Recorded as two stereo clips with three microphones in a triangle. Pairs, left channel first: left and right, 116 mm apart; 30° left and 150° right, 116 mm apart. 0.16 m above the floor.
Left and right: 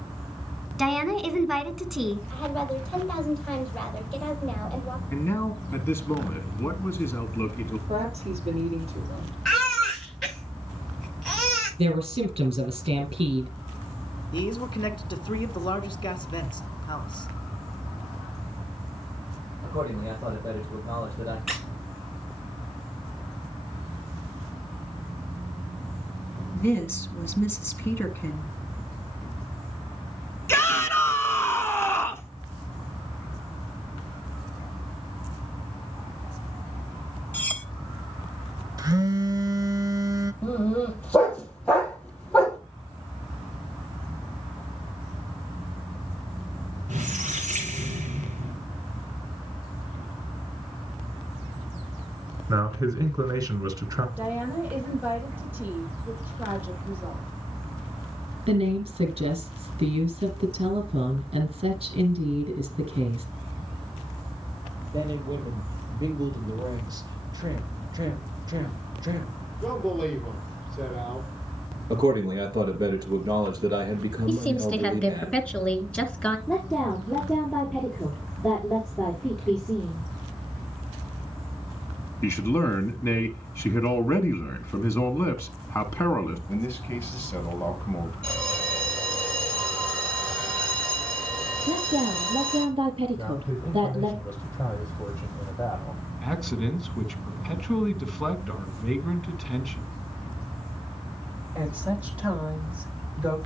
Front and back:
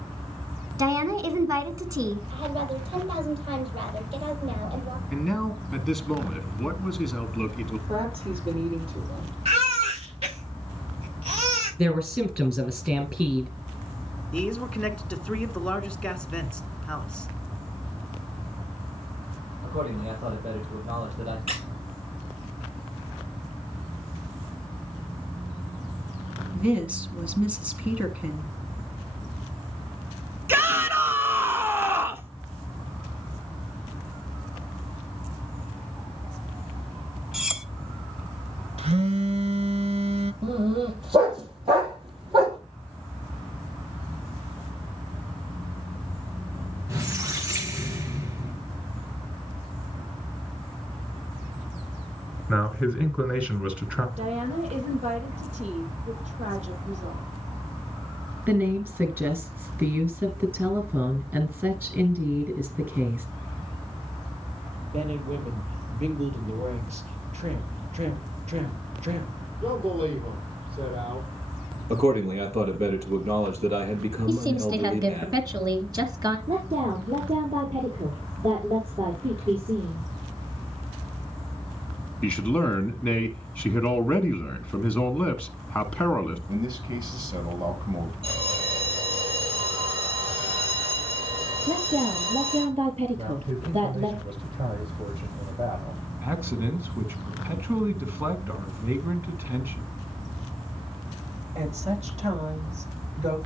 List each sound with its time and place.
0.8 s a woman speaking: straight behind, 1.3 m
2.3 s a woman speaking: 170° left, 6 m
5.1 s a man speaking: 115° left, 1.2 m
7.9 s a woman speaking: 115° right, 4.5 m
9.4 s a baby crying: 175° left, 6.5 m
11.8 s a man speaking: 75° right, 2 m
14.3 s a man speaking: 110° left, 1.5 m
19.6 s a man speaking: 150° right, 6 m
21.5 s a squeak: straight behind, 3 m
26.5 s a woman speaking: 140° left, 1.6 m
30.5 s a shout: 150° left, 1.3 m
37.3 s cutlery clinking: 130° left, 0.7 m
38.8 s a phone buzzing: 145° right, 0.7 m
40.4 s a dog barking: 170° left, 2.5 m
46.9 s a squeak: 85° right, 4 m
52.5 s a man speaking: 75° right, 1.9 m
54.2 s a woman speaking: 165° right, 6.5 m
58.5 s a woman speaking: 80° right, 2.5 m
64.9 s a man speaking: 145° right, 4 m
69.6 s a man speaking: 175° left, 4 m
71.9 s a man speaking: 140° right, 3 m
74.3 s a woman speaking: 165° left, 2.5 m
76.5 s a woman speaking: 175° left, 4 m
82.2 s a man speaking: 85° left, 1.1 m
86.5 s a man speaking: 160° left, 3.5 m
88.2 s a bell: 170° left, 5 m
91.7 s a woman speaking: 125° right, 3 m
93.2 s a man speaking: 165° left, 7 m
96.2 s a man speaking: 170° left, 1.4 m
101.5 s a woman speaking: 170° right, 7.5 m